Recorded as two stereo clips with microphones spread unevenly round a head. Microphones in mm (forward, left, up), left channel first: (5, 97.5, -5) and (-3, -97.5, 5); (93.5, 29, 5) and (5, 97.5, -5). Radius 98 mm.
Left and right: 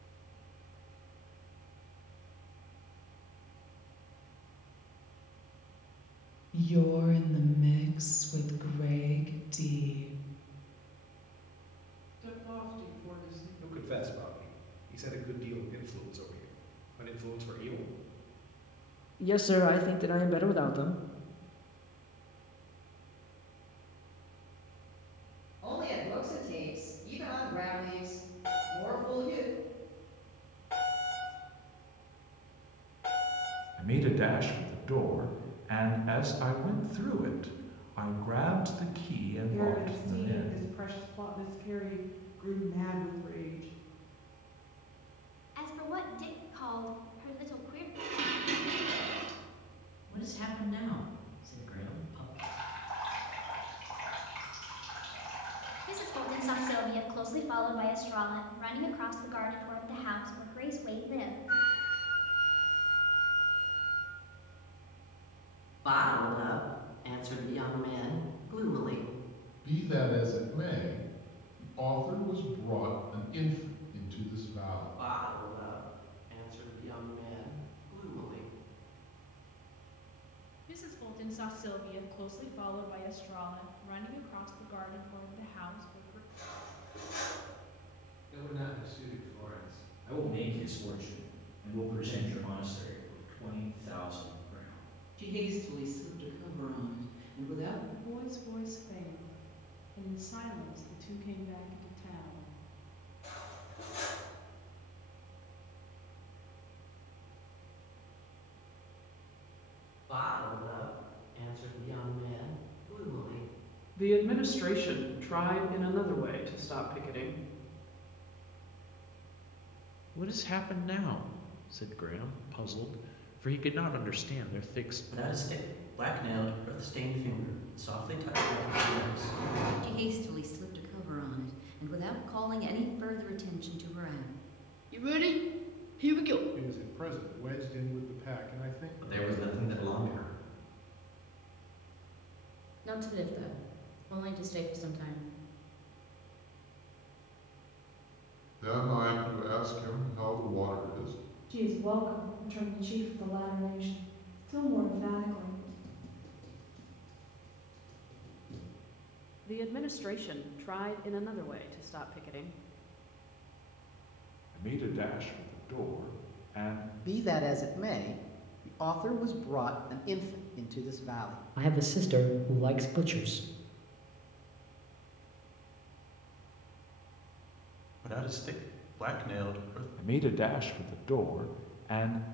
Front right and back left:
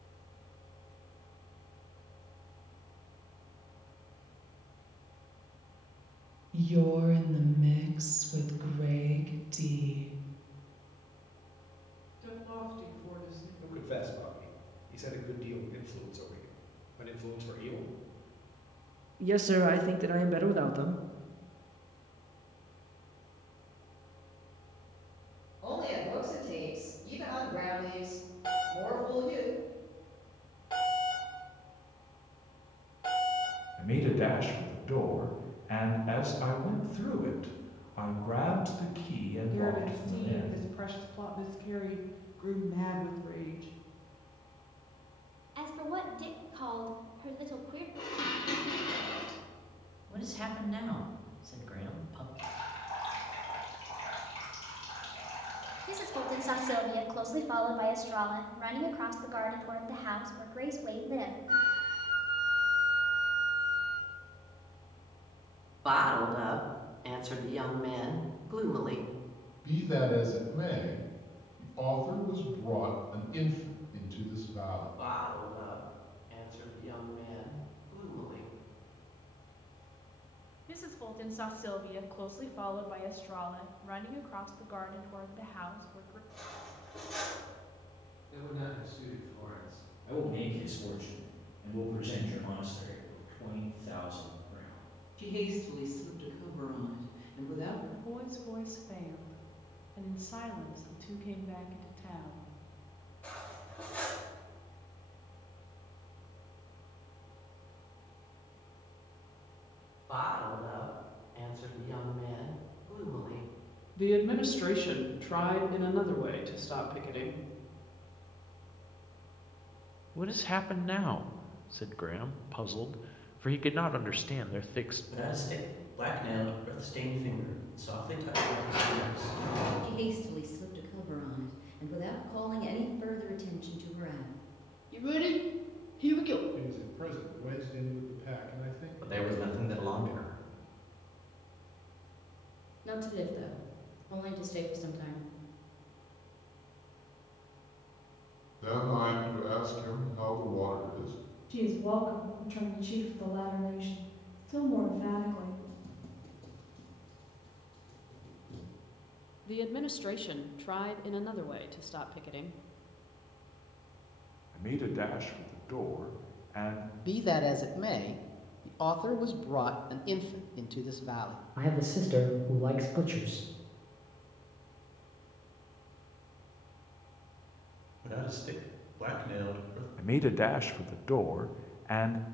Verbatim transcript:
You're in the mix with Greg D. Step Lofty for the C. You'll confess, Bobby. He's had a good deal of influence over you. An influence for evil? Yes, sir, I think that I am better without them. I made a dash for the door, and as I went through it, I grabbed the key and Garrett walked them seeing in. this precious plot miscarry grew mad with rage. As for what Dick called her little queer... What has happened now? Said Graham, puzzled. Missus Fulton saw Sylvia, closely followed by Estralla, running across the garden toward the house where Grace Wade lived. Bottled up, answered the young man, gloomily. Be that as it may, the author was brought an infant into this valley. Bottled up, answered the young man, gloomily. Missus Fulton saw Sylvia, closely followed by Estralla, running across the garden toward the house where Grace... That would not have suited Florence. I will make his fortune, and will present your monastery with twenty thousand crown. She hastily slipped a cover on it, and without... The boy's voice failed, and in silence the two came back into town. Bottled up, answered the young man, gloomily. The administration tried in another way to stop picketing. What has happened now? Said Graham, puzzled, for he could not understand their fixed... But as a black-nailed, earth-stained finger softly touched Becky's lips, she hastily slipped a cover on it, and without calling any further attention to her act. You ready? Here we go. He was at present wedged in with the pack, and I think... But there was nothing that belonged to her. Not to live, though. Only to stay for some time. Now mind to ask him how the water is. She is welcome, returned the chief of the latter nation, still more emphatically. The administration tried in another way to stop picketing. I made a dash for the door, and... Be that as it may, the author was brought an infant into this valley. I have a sister who likes butchers. But at his thick, black-nailed... I made a dash for the door, and...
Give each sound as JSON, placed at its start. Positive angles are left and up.
{"t": 6.5, "sound": "a woman speaking", "azimuth_deg": 140, "distance_m": 1.1}
{"t": 12.2, "sound": "a woman speaking", "azimuth_deg": -25, "distance_m": 3.5}
{"t": 13.6, "sound": "a man speaking", "azimuth_deg": -45, "distance_m": 1.7}
{"t": 19.2, "sound": "a man speaking", "azimuth_deg": 155, "distance_m": 0.5}
{"t": 25.6, "sound": "a woman speaking", "azimuth_deg": 5, "distance_m": 3.5}
{"t": 28.4, "sound": "a doorbell", "azimuth_deg": 10, "distance_m": 2.5}
{"t": 33.8, "sound": "a man speaking", "azimuth_deg": -65, "distance_m": 1.2}
{"t": 39.5, "sound": "a woman speaking", "azimuth_deg": 10, "distance_m": 1.0}
{"t": 45.5, "sound": "a woman speaking", "azimuth_deg": 100, "distance_m": 1.3}
{"t": 48.0, "sound": "dishes clattering", "azimuth_deg": -65, "distance_m": 0.7}
{"t": 50.1, "sound": "a man speaking", "azimuth_deg": 55, "distance_m": 2.5}
{"t": 52.4, "sound": "dripping", "azimuth_deg": -5, "distance_m": 3.5}
{"t": 55.9, "sound": "a woman speaking", "azimuth_deg": 80, "distance_m": 1.4}
{"t": 61.5, "sound": "a flute", "azimuth_deg": 110, "distance_m": 0.8}
{"t": 65.8, "sound": "a woman speaking", "azimuth_deg": 55, "distance_m": 2.5}
{"t": 69.6, "sound": "a man speaking", "azimuth_deg": 25, "distance_m": 3.0}
{"t": 75.0, "sound": "a woman speaking", "azimuth_deg": -40, "distance_m": 2.5}
{"t": 80.7, "sound": "a woman speaking", "azimuth_deg": 35, "distance_m": 1.2}
{"t": 86.3, "sound": "cutlery clinking", "azimuth_deg": 45, "distance_m": 2.5}
{"t": 88.3, "sound": "a man speaking", "azimuth_deg": 5, "distance_m": 3.5}
{"t": 90.1, "sound": "a man speaking", "azimuth_deg": -20, "distance_m": 3.0}
{"t": 95.2, "sound": "a woman speaking", "azimuth_deg": -40, "distance_m": 3.5}
{"t": 97.9, "sound": "a woman speaking", "azimuth_deg": 35, "distance_m": 1.8}
{"t": 103.2, "sound": "cutlery clinking", "azimuth_deg": 35, "distance_m": 1.6}
{"t": 110.1, "sound": "a woman speaking", "azimuth_deg": 25, "distance_m": 3.0}
{"t": 114.0, "sound": "a woman speaking", "azimuth_deg": 5, "distance_m": 1.6}
{"t": 120.2, "sound": "a man speaking", "azimuth_deg": 40, "distance_m": 0.6}
{"t": 125.1, "sound": "a man speaking", "azimuth_deg": -40, "distance_m": 2.0}
{"t": 128.3, "sound": "a sliding door", "azimuth_deg": 5, "distance_m": 2.5}
{"t": 129.8, "sound": "a woman speaking", "azimuth_deg": -75, "distance_m": 1.0}
{"t": 134.9, "sound": "a child speaking", "azimuth_deg": -80, "distance_m": 0.8}
{"t": 136.6, "sound": "a man speaking", "azimuth_deg": -170, "distance_m": 1.1}
{"t": 139.0, "sound": "a man speaking", "azimuth_deg": 75, "distance_m": 2.5}
{"t": 142.8, "sound": "a woman speaking", "azimuth_deg": -50, "distance_m": 1.3}
{"t": 148.6, "sound": "a man speaking", "azimuth_deg": -50, "distance_m": 1.7}
{"t": 151.5, "sound": "a woman speaking", "azimuth_deg": -30, "distance_m": 1.7}
{"t": 155.7, "sound": "footsteps", "azimuth_deg": 25, "distance_m": 3.0}
{"t": 159.5, "sound": "a woman speaking", "azimuth_deg": 10, "distance_m": 0.6}
{"t": 164.5, "sound": "a man speaking", "azimuth_deg": 25, "distance_m": 1.1}
{"t": 167.1, "sound": "a man speaking", "azimuth_deg": 10, "distance_m": 0.7}
{"t": 171.6, "sound": "a man speaking", "azimuth_deg": -140, "distance_m": 0.7}
{"t": 178.0, "sound": "a man speaking", "azimuth_deg": -175, "distance_m": 1.0}
{"t": 180.0, "sound": "a man speaking", "azimuth_deg": 25, "distance_m": 0.5}